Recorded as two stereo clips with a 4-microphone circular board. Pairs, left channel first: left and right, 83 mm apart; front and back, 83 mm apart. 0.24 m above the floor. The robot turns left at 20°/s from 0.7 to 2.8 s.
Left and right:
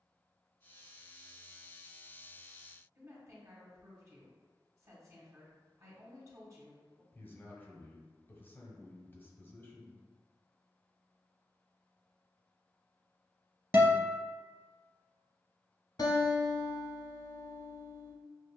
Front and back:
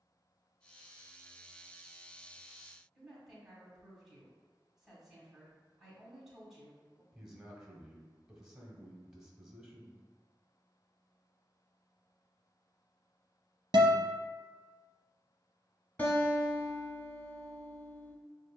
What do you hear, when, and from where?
3.0 s a woman speaking: 95° right, 1.8 m
7.1 s a man speaking: 110° left, 1.0 m
13.7 s a guitar: 150° right, 0.9 m
16.0 s a guitar: 65° left, 0.8 m